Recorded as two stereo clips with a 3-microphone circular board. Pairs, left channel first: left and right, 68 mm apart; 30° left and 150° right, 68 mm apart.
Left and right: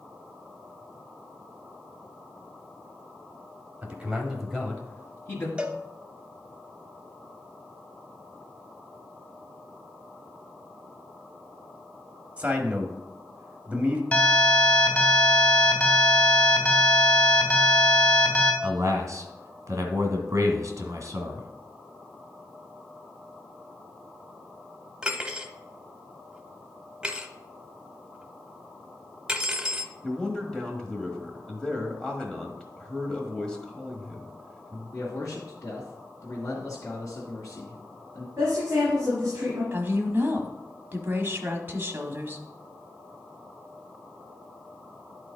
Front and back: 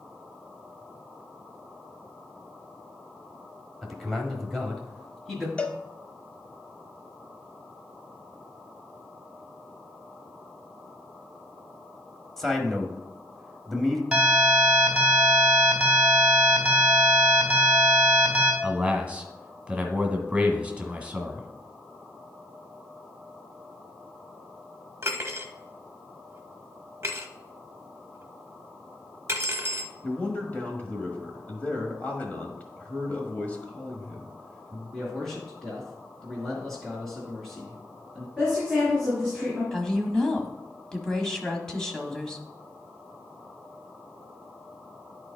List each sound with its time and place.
3.8 s a man speaking: 50° right, 1.3 m; by 5.5 s 115° left, 1.6 m
5.6 s a cowbell: 30° right, 0.5 m
12.4 s a man speaking: 50° right, 1.1 m
14.1 s an alarm: 135° left, 3 m
18.6 s a man speaking: 75° right, 1.7 m
25.0 s cutlery clinking: 160° right, 0.8 m
30.0 s a man speaking: 30° left, 1.3 m
34.9 s a man speaking: 105° left, 1.9 m
38.4 s a woman speaking: 50° right, 4 m
39.7 s a woman speaking: 45° right, 1.2 m